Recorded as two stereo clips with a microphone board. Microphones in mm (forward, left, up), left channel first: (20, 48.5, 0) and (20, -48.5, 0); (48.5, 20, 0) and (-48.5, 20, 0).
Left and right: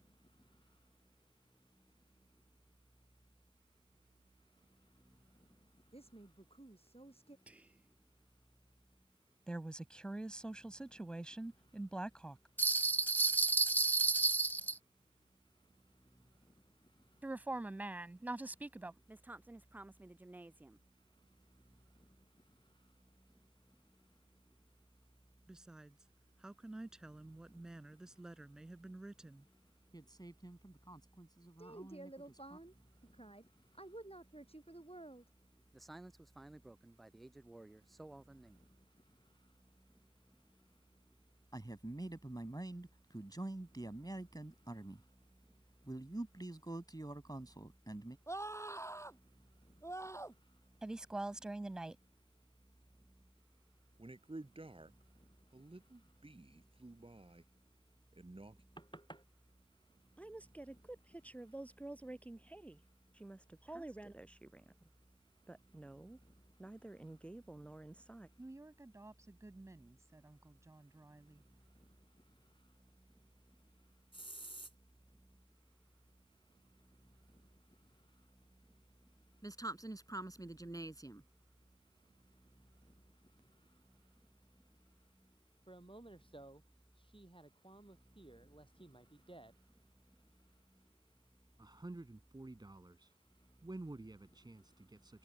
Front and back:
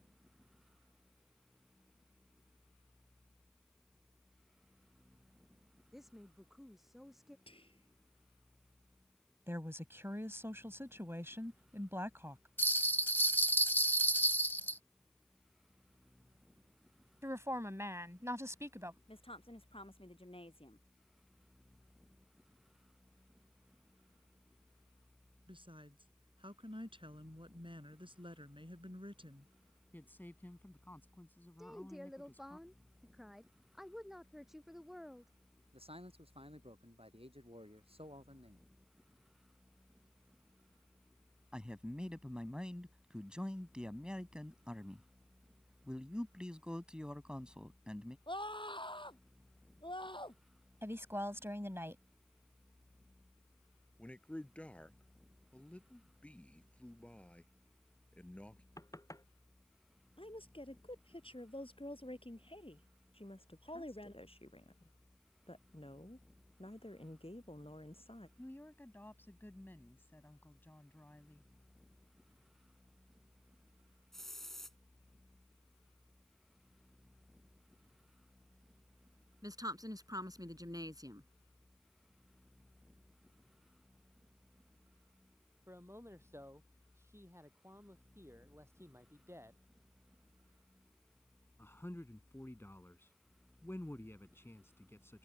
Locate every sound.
5.9 s a woman speaking: 95° left
7.5 s whispering: 15° right
9.5 s a woman speaking: 160° left
12.6 s a bell: 45° left
17.2 s a woman speaking: 150° right
19.1 s a woman speaking: 15° right
25.5 s a woman speaking: 170° right
29.9 s a woman speaking: 65° left
31.6 s a woman speaking: 95° left
35.7 s a man speaking: straight behind
41.5 s a man speaking: 105° left
48.3 s a scream: 30° left
50.8 s a woman speaking: 160° right
54.0 s a man speaking: 75° right
58.8 s knocking: 55° left
60.2 s a woman speaking: 15° left
63.1 s a woman speaking: 15° left
68.4 s a woman speaking: 55° right
74.1 s a hiss: 85° left
79.4 s a woman speaking: 135° left
85.7 s a man speaking: 115° left
91.6 s a man speaking: 60° right